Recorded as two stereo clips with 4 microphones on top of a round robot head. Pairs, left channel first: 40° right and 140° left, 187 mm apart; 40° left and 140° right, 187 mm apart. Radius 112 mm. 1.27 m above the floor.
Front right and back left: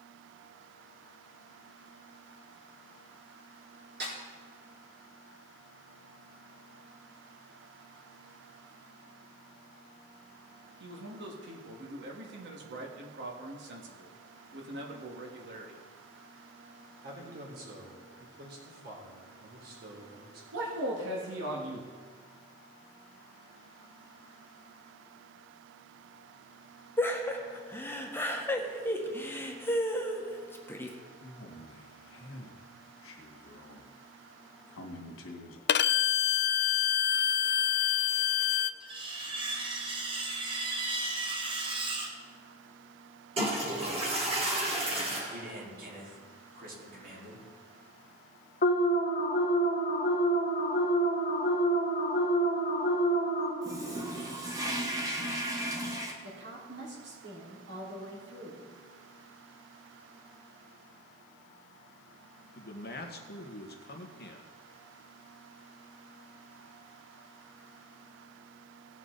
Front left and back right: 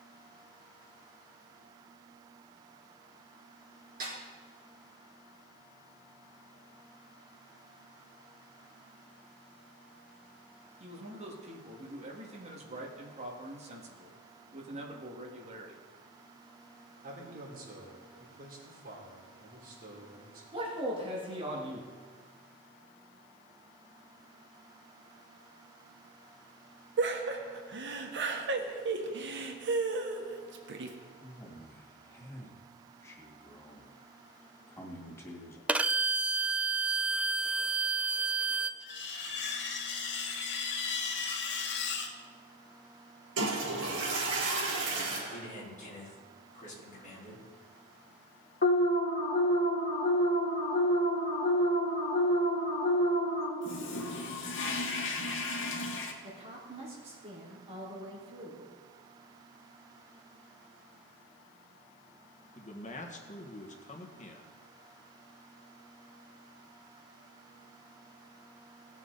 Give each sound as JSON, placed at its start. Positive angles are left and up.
{"t": 4.0, "sound": "a snare drum", "azimuth_deg": 180, "distance_m": 4.5}
{"t": 10.8, "sound": "a man speaking", "azimuth_deg": 165, "distance_m": 2.0}
{"t": 17.0, "sound": "a man speaking", "azimuth_deg": 180, "distance_m": 3.0}
{"t": 20.5, "sound": "a man speaking", "azimuth_deg": 160, "distance_m": 2.0}
{"t": 27.0, "sound": "laughter", "azimuth_deg": -120, "distance_m": 1.3}
{"t": 31.2, "sound": "a man speaking", "azimuth_deg": -35, "distance_m": 2.0}
{"t": 35.7, "sound": "a violin", "azimuth_deg": -55, "distance_m": 0.5}
{"t": 38.8, "sound": "cutlery clinking", "azimuth_deg": 75, "distance_m": 1.0}
{"t": 43.4, "sound": "a toilet flushing", "azimuth_deg": -160, "distance_m": 4.0}
{"t": 45.3, "sound": "a man speaking", "azimuth_deg": 95, "distance_m": 3.5}
{"t": 48.6, "sound": "an alarm", "azimuth_deg": 0, "distance_m": 2.0}
{"t": 53.6, "sound": "a toilet flushing", "azimuth_deg": 65, "distance_m": 1.4}
{"t": 56.2, "sound": "a woman speaking", "azimuth_deg": 165, "distance_m": 4.0}
{"t": 62.5, "sound": "a man speaking", "azimuth_deg": -10, "distance_m": 1.6}